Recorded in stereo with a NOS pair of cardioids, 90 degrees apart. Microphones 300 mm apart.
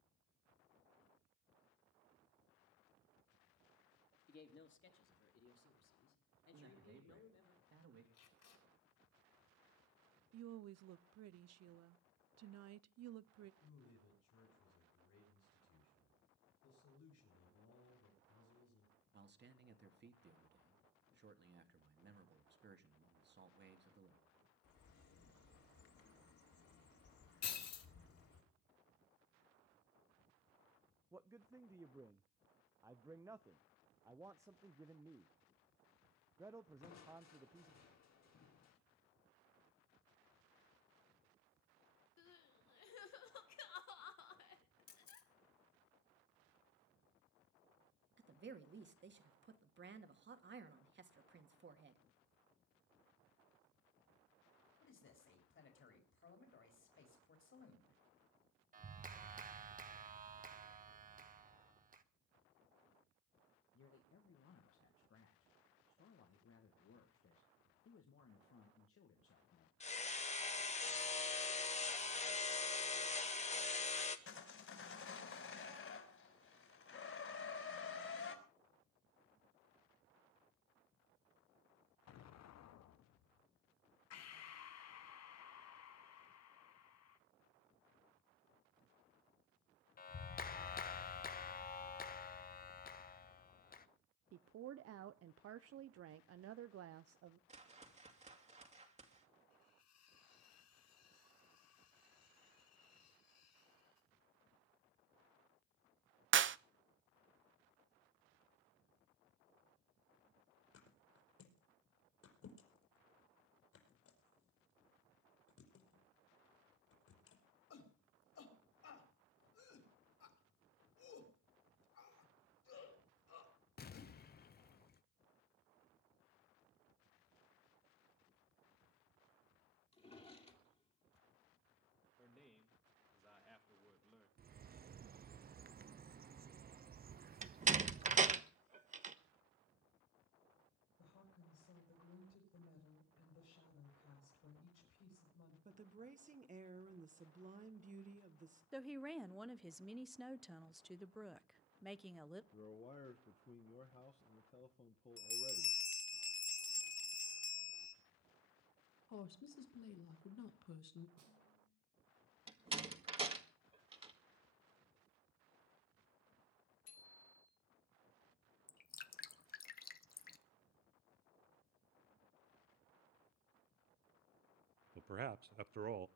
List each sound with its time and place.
4.3 s a man speaking: 30° left, 3 m; by 7.5 s 80° left, 5 m
6.5 s a man speaking: 60° right, 3.5 m
8.1 s tape being pulled: 70° left, 7.5 m
10.3 s a woman speaking: 70° right, 0.7 m
13.6 s a man speaking: 60° left, 6 m
19.1 s a man speaking: 40° right, 2.5 m
24.6 s a bird: 55° left, 4 m
27.4 s breaking glass: 65° left, 2.5 m
31.1 s a man speaking: 10° right, 0.5 m
36.8 s crushing: 70° left, 4 m
42.2 s crying: 70° left, 2 m
44.9 s a camera shutter: 55° left, 3.5 m
48.2 s a woman speaking: 40° right, 2.5 m
54.8 s a man speaking: 45° left, 4 m
58.7 s a clap: 30° right, 1.5 m
63.7 s a man speaking: 50° left, 2 m
69.8 s hammering: 25° left, 1.8 m
74.3 s sawing: 50° left, 4.5 m
82.1 s an explosion: 65° left, 0.9 m
84.1 s breathing: 65° left, 1.3 m
90.0 s a clap: 30° left, 1.0 m
94.3 s a woman speaking: 55° right, 0.7 m
97.5 s a whoosh: 25° right, 2.5 m
99.5 s cutlery clinking: 65° left, 8 m
106.3 s a clap: 45° right, 0.6 m
110.7 s a thud: 55° left, 5 m
117.7 s a shout: 55° left, 5 m
123.8 s an explosion: 35° left, 0.7 m
129.9 s a drawer: 20° left, 3 m
132.2 s a man speaking: straight ahead, 2.5 m
134.4 s a bird: 35° right, 0.6 m
137.4 s a door slam: 25° right, 1.2 m
141.0 s a woman speaking: 60° left, 6 m
145.7 s a woman speaking: 25° right, 1.6 m
148.7 s a woman speaking: straight ahead, 0.8 m
152.5 s a man speaking: 25° left, 1.2 m
155.2 s a bell: 30° left, 2.5 m
159.1 s a woman speaking: 65° left, 1.7 m
161.2 s a snare drum: 65° right, 6 m
162.5 s a door slam: 20° right, 1.9 m
166.9 s a bicycle bell: 55° left, 4.5 m
168.7 s dripping: 30° left, 0.9 m
174.9 s a man speaking: 35° right, 0.6 m